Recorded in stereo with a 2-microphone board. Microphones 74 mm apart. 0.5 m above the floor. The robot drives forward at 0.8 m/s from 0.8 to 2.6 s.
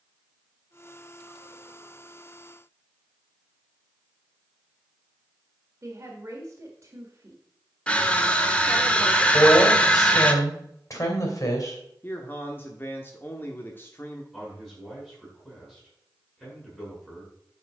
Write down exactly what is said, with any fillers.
They had raised it two feet. Boil, skin, trim the fish. Here Hans advanced only with extreme... On his wife's request, can the developer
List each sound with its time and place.
5.8 s a woman speaking: 40° right (ahead or behind), 1.6 m
7.9 s crushing: 15° left (ahead or behind), 0.9 m
9.3 s a woman speaking: 50° left (ahead or behind), 2.5 m
12.0 s a man speaking: 30° left (ahead or behind), 1.0 m
14.3 s a man speaking: 10° left (ahead or behind), 5.5 m